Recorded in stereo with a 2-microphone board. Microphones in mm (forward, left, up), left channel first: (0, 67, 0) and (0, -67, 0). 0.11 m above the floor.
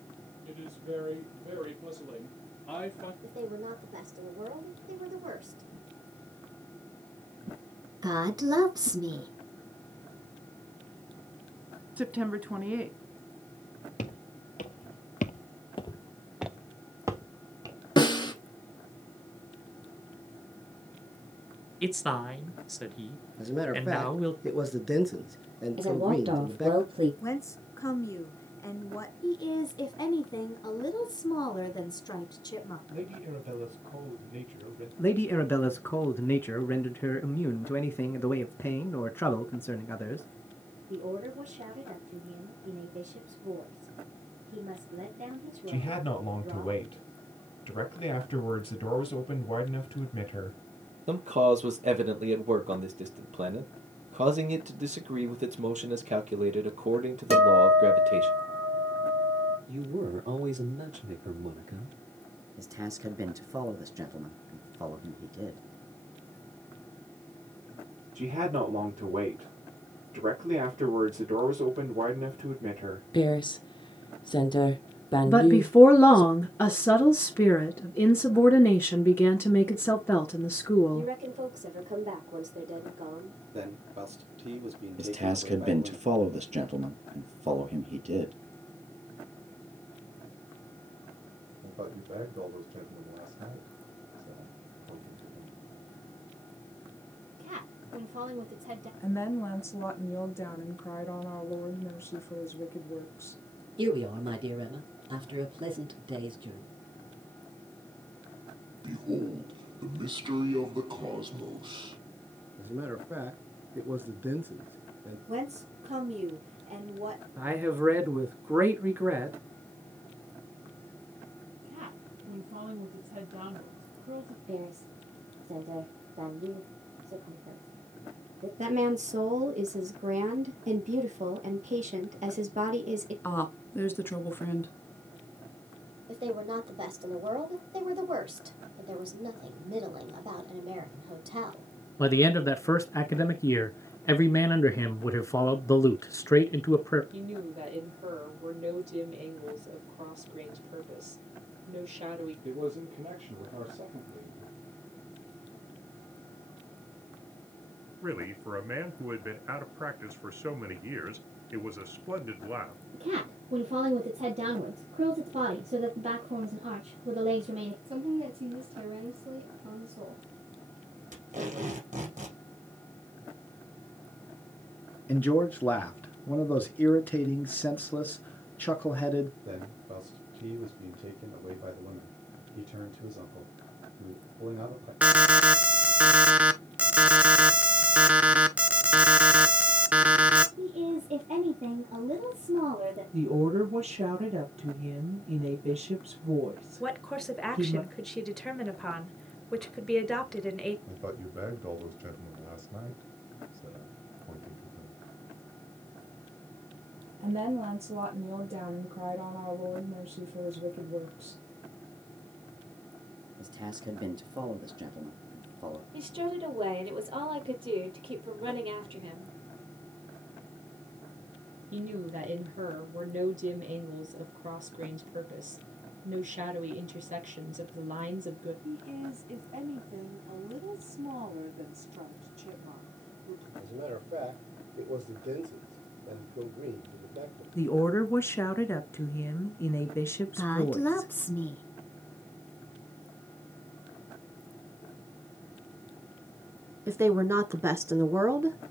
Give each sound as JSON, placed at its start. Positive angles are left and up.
{"t": 0.5, "sound": "a woman speaking", "side_deg": -60, "distance_m": 3.5}
{"t": 3.2, "sound": "a woman speaking", "side_deg": -70, "distance_m": 5.5}
{"t": 5.7, "sound": "a whoosh", "side_deg": -65, "distance_m": 4.5}
{"t": 8.0, "sound": "a woman speaking", "side_deg": -30, "distance_m": 1.9}
{"t": 12.0, "sound": "a woman speaking", "side_deg": -10, "distance_m": 1.2}
{"t": 14.0, "sound": "footsteps", "side_deg": 70, "distance_m": 1.5}
{"t": 18.0, "sound": "a snare drum", "side_deg": 35, "distance_m": 1.6}
{"t": 21.8, "sound": "a man speaking", "side_deg": 0, "distance_m": 1.4}
{"t": 23.4, "sound": "a man speaking", "side_deg": 0, "distance_m": 1.5}
{"t": 25.8, "sound": "a woman speaking", "side_deg": -40, "distance_m": 3.0}
{"t": 27.2, "sound": "a woman speaking", "side_deg": 25, "distance_m": 1.3}
{"t": 29.2, "sound": "a woman speaking", "side_deg": 30, "distance_m": 2.0}
{"t": 32.9, "sound": "a man speaking", "side_deg": -65, "distance_m": 4.0}
{"t": 35.0, "sound": "a man speaking", "side_deg": 20, "distance_m": 1.1}
{"t": 40.9, "sound": "a woman speaking", "side_deg": -70, "distance_m": 4.0}
{"t": 45.7, "sound": "a man speaking", "side_deg": 40, "distance_m": 2.5}
{"t": 51.1, "sound": "a man speaking", "side_deg": -65, "distance_m": 2.5}
{"t": 57.3, "sound": "a guitar", "side_deg": -50, "distance_m": 3.0}
{"t": 59.7, "sound": "a man speaking", "side_deg": -65, "distance_m": 5.5}
{"t": 62.6, "sound": "a man speaking", "side_deg": -25, "distance_m": 1.7}
{"t": 68.2, "sound": "a man speaking", "side_deg": -70, "distance_m": 5.5}
{"t": 73.1, "sound": "a woman speaking", "side_deg": 40, "distance_m": 1.5}
{"t": 75.3, "sound": "a woman speaking", "side_deg": 20, "distance_m": 1.6}
{"t": 80.9, "sound": "a woman speaking", "side_deg": -70, "distance_m": 5.0}
{"t": 83.5, "sound": "a man speaking", "side_deg": -55, "distance_m": 3.5}
{"t": 85.0, "sound": "a man speaking", "side_deg": -60, "distance_m": 2.5}
{"t": 91.6, "sound": "a man speaking", "side_deg": -50, "distance_m": 4.5}
{"t": 97.3, "sound": "a woman speaking", "side_deg": -70, "distance_m": 5.0}
{"t": 99.0, "sound": "a woman speaking", "side_deg": 20, "distance_m": 1.9}
{"t": 103.8, "sound": "a man speaking", "side_deg": -40, "distance_m": 3.0}
{"t": 108.8, "sound": "a man speaking", "side_deg": -40, "distance_m": 3.5}
{"t": 112.6, "sound": "a man speaking", "side_deg": -15, "distance_m": 1.3}
{"t": 115.3, "sound": "a woman speaking", "side_deg": -55, "distance_m": 3.5}
{"t": 117.4, "sound": "a man speaking", "side_deg": -15, "distance_m": 2.0}
{"t": 121.6, "sound": "a woman speaking", "side_deg": -70, "distance_m": 3.5}
{"t": 124.5, "sound": "a woman speaking", "side_deg": -55, "distance_m": 4.0}
{"t": 128.6, "sound": "a woman speaking", "side_deg": -70, "distance_m": 4.0}
{"t": 133.2, "sound": "a woman speaking", "side_deg": 15, "distance_m": 1.4}
{"t": 136.1, "sound": "a woman speaking", "side_deg": -45, "distance_m": 3.5}
{"t": 142.0, "sound": "a man speaking", "side_deg": 25, "distance_m": 1.1}
{"t": 147.1, "sound": "a woman speaking", "side_deg": -55, "distance_m": 5.0}
{"t": 152.4, "sound": "a man speaking", "side_deg": -60, "distance_m": 3.0}
{"t": 158.0, "sound": "a man speaking", "side_deg": -20, "distance_m": 1.6}
{"t": 162.9, "sound": "a woman speaking", "side_deg": -55, "distance_m": 2.5}
{"t": 167.8, "sound": "a woman speaking", "side_deg": -45, "distance_m": 2.5}
{"t": 171.1, "sound": "tape being pulled", "side_deg": -70, "distance_m": 5.0}
{"t": 175.1, "sound": "a man speaking", "side_deg": 15, "distance_m": 1.6}
{"t": 179.4, "sound": "a man speaking", "side_deg": -50, "distance_m": 4.0}
{"t": 185.0, "sound": "an alarm", "side_deg": -10, "distance_m": 0.8}
{"t": 190.6, "sound": "a woman speaking", "side_deg": -65, "distance_m": 3.5}
{"t": 193.1, "sound": "a woman speaking", "side_deg": -60, "distance_m": 3.0}
{"t": 196.8, "sound": "a woman speaking", "side_deg": 5, "distance_m": 2.0}
{"t": 200.9, "sound": "a man speaking", "side_deg": -20, "distance_m": 2.5}
{"t": 207.2, "sound": "a woman speaking", "side_deg": -55, "distance_m": 3.5}
{"t": 213.4, "sound": "a man speaking", "side_deg": -35, "distance_m": 2.0}
{"t": 215.9, "sound": "a woman speaking", "side_deg": -40, "distance_m": 3.5}
{"t": 221.7, "sound": "a woman speaking", "side_deg": -70, "distance_m": 4.5}
{"t": 228.6, "sound": "a woman speaking", "side_deg": -55, "distance_m": 6.5}
{"t": 233.6, "sound": "a man speaking", "side_deg": -70, "distance_m": 7.0}
{"t": 237.6, "sound": "a woman speaking", "side_deg": 20, "distance_m": 1.1}
{"t": 240.4, "sound": "a woman speaking", "side_deg": 15, "distance_m": 1.1}
{"t": 246.9, "sound": "a woman speaking", "side_deg": -20, "distance_m": 1.3}